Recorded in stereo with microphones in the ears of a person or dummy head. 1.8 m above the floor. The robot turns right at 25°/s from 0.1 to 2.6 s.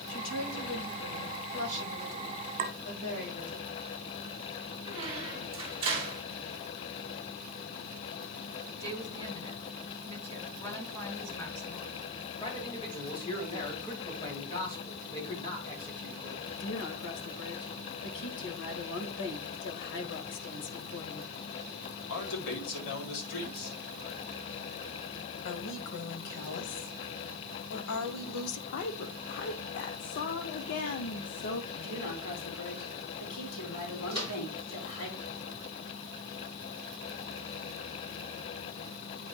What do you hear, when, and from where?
0.1 s a woman speaking: 80° left, 5 m; by 3.6 s 140° left, 5 m
2.6 s a clink: 40° right (ahead or behind), 1.1 m
4.9 s a squeak: 25° right (ahead or behind), 1.7 m
8.8 s a woman speaking: 20° left (ahead or behind), 4 m
12.4 s a man speaking: 25° left (ahead or behind), 4.5 m
16.5 s a woman speaking: 70° left (ahead or behind), 1.8 m
22.1 s a man speaking: 80° left, 3.5 m
25.4 s a woman speaking: 70° left (ahead or behind), 1.3 m
28.7 s a woman speaking: 50° left (ahead or behind), 0.8 m
31.7 s a woman speaking: 80° left, 3 m
34.1 s a microwave: 30° left (ahead or behind), 4.5 m